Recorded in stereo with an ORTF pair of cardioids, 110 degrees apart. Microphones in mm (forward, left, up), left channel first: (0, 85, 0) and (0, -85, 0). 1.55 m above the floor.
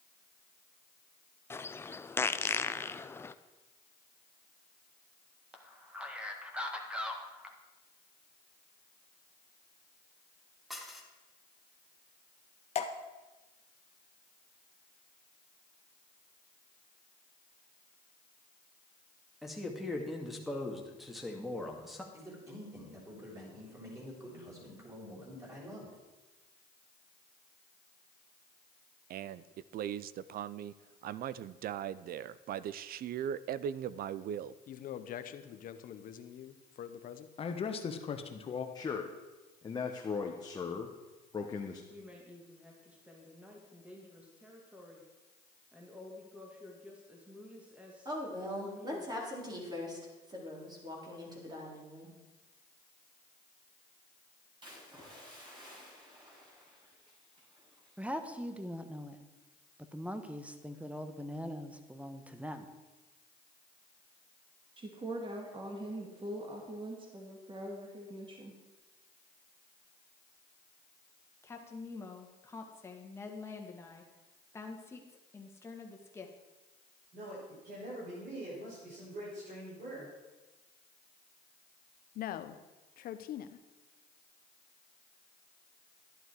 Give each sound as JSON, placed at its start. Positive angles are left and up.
{"t": 1.5, "sound": "a bird", "azimuth_deg": 15, "distance_m": 0.5}
{"t": 5.5, "sound": "a man speaking", "azimuth_deg": -5, "distance_m": 1.8}
{"t": 10.7, "sound": "dishes clattering", "azimuth_deg": 0, "distance_m": 1.7}
{"t": 12.8, "sound": "dripping", "azimuth_deg": 40, "distance_m": 1.3}
{"t": 19.4, "sound": "a man speaking", "azimuth_deg": 0, "distance_m": 2.5}
{"t": 22.1, "sound": "a man speaking", "azimuth_deg": -20, "distance_m": 7.0}
{"t": 29.1, "sound": "a man speaking", "azimuth_deg": -65, "distance_m": 0.5}
{"t": 34.7, "sound": "a man speaking", "azimuth_deg": 55, "distance_m": 1.1}
{"t": 37.4, "sound": "a man speaking", "azimuth_deg": 35, "distance_m": 1.5}
{"t": 38.8, "sound": "a man speaking", "azimuth_deg": 25, "distance_m": 1.2}
{"t": 41.9, "sound": "a woman speaking", "azimuth_deg": -10, "distance_m": 2.5}
{"t": 48.0, "sound": "a woman speaking", "azimuth_deg": -25, "distance_m": 4.0}
{"t": 54.6, "sound": "a splash", "azimuth_deg": -30, "distance_m": 7.0}
{"t": 58.0, "sound": "a woman speaking", "azimuth_deg": -10, "distance_m": 1.2}
{"t": 64.8, "sound": "a woman speaking", "azimuth_deg": -30, "distance_m": 2.5}
{"t": 71.4, "sound": "a woman speaking", "azimuth_deg": 15, "distance_m": 2.0}
{"t": 77.1, "sound": "a man speaking", "azimuth_deg": -65, "distance_m": 7.5}
{"t": 82.2, "sound": "a woman speaking", "azimuth_deg": 60, "distance_m": 1.0}